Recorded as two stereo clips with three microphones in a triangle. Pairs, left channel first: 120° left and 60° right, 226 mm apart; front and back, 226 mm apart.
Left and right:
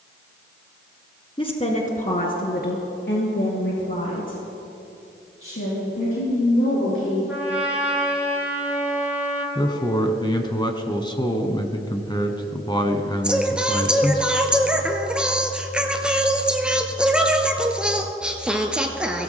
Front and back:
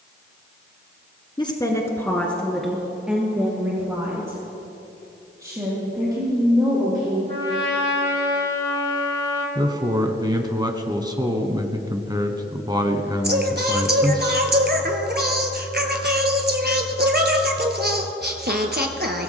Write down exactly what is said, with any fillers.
Miss Bennet paused a little and then replied, "Sure, there can be no okay here." Therefore, the intellectual soul may be compared to the body as it supplies sense. Santa Claus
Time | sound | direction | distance
1.4 | a woman speaking | 60° left | 1.5 m
7.3 | a trumpet | 145° right | 4.5 m
9.6 | a man speaking | 145° left | 1.0 m
13.2 | singing | 145° right | 1.2 m